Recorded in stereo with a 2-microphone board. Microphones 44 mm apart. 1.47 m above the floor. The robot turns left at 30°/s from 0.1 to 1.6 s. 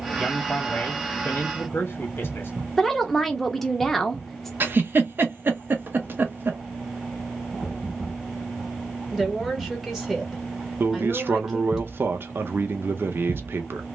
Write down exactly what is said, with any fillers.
Young Conway went into the grocery business. But I don't mind what we do now. The Warren shook his head. Though the astronomer well thought on reading Leverrier's paper.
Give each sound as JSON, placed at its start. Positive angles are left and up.
{"t": 0.2, "sound": "a man speaking", "azimuth_deg": 160, "distance_m": 0.7}
{"t": 2.8, "sound": "a woman speaking", "side_deg": 5, "distance_m": 0.7}
{"t": 4.6, "sound": "a giggle", "side_deg": -50, "distance_m": 0.7}
{"t": 9.1, "sound": "a woman speaking", "side_deg": -10, "distance_m": 1.2}
{"t": 10.8, "sound": "a man speaking", "side_deg": -60, "distance_m": 0.6}